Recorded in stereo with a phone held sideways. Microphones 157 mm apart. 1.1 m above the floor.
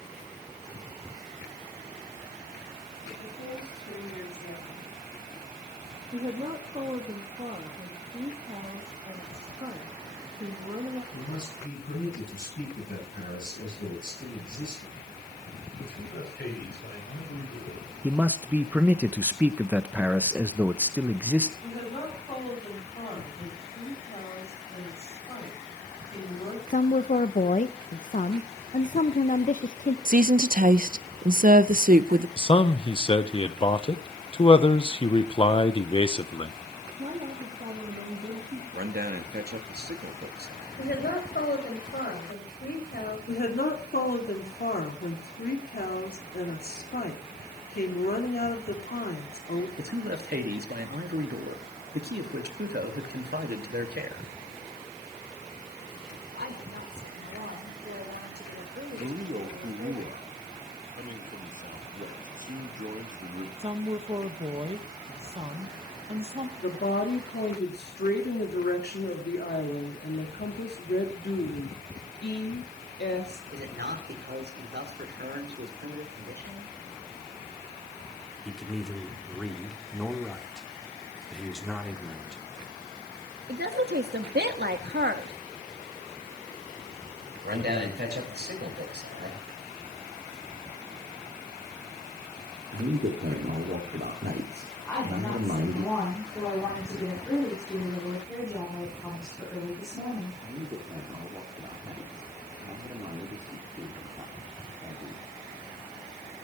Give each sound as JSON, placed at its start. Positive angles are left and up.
{"t": 3.1, "sound": "a woman speaking", "side_deg": 70, "distance_m": 7.5}
{"t": 6.1, "sound": "a woman speaking", "side_deg": -35, "distance_m": 1.8}
{"t": 11.1, "sound": "a man speaking", "side_deg": 55, "distance_m": 10.0}
{"t": 15.8, "sound": "a man speaking", "side_deg": 70, "distance_m": 6.0}
{"t": 18.0, "sound": "a man speaking", "side_deg": -10, "distance_m": 0.7}
{"t": 21.6, "sound": "a woman speaking", "side_deg": 40, "distance_m": 7.5}
{"t": 26.7, "sound": "a woman speaking", "side_deg": 50, "distance_m": 0.6}
{"t": 30.1, "sound": "a woman speaking", "side_deg": -55, "distance_m": 0.6}
{"t": 32.4, "sound": "a man speaking", "side_deg": 30, "distance_m": 0.9}
{"t": 37.0, "sound": "a woman speaking", "side_deg": -40, "distance_m": 2.5}
{"t": 38.7, "sound": "a man speaking", "side_deg": -70, "distance_m": 1.3}
{"t": 40.8, "sound": "a woman speaking", "side_deg": 70, "distance_m": 6.0}
{"t": 43.3, "sound": "a woman speaking", "side_deg": 65, "distance_m": 3.0}
{"t": 49.8, "sound": "a man speaking", "side_deg": -70, "distance_m": 2.0}
{"t": 56.3, "sound": "a woman speaking", "side_deg": -80, "distance_m": 4.5}
{"t": 59.0, "sound": "a man speaking", "side_deg": -50, "distance_m": 1.8}
{"t": 63.6, "sound": "a woman speaking", "side_deg": -35, "distance_m": 1.5}
{"t": 66.6, "sound": "a woman speaking", "side_deg": 80, "distance_m": 1.9}
{"t": 73.5, "sound": "a man speaking", "side_deg": -85, "distance_m": 3.0}
{"t": 78.5, "sound": "a man speaking", "side_deg": 0, "distance_m": 2.0}
{"t": 83.5, "sound": "a woman speaking", "side_deg": -85, "distance_m": 1.7}
{"t": 87.4, "sound": "a man speaking", "side_deg": -85, "distance_m": 5.5}
{"t": 92.7, "sound": "a man speaking", "side_deg": -75, "distance_m": 2.5}
{"t": 94.8, "sound": "a woman speaking", "side_deg": 20, "distance_m": 9.5}
{"t": 100.4, "sound": "a man speaking", "side_deg": -30, "distance_m": 2.5}